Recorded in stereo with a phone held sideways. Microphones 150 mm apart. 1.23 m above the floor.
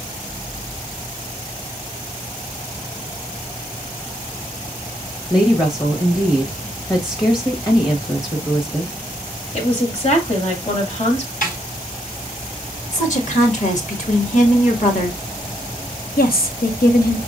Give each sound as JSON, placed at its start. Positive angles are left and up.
{"t": 5.3, "sound": "a woman speaking", "side_deg": 30, "distance_m": 1.2}
{"t": 9.5, "sound": "a woman speaking", "side_deg": 40, "distance_m": 1.9}
{"t": 11.4, "sound": "a snare drum", "side_deg": 70, "distance_m": 4.0}
{"t": 12.9, "sound": "a woman speaking", "side_deg": 55, "distance_m": 1.6}
{"t": 16.2, "sound": "a woman speaking", "side_deg": 75, "distance_m": 1.2}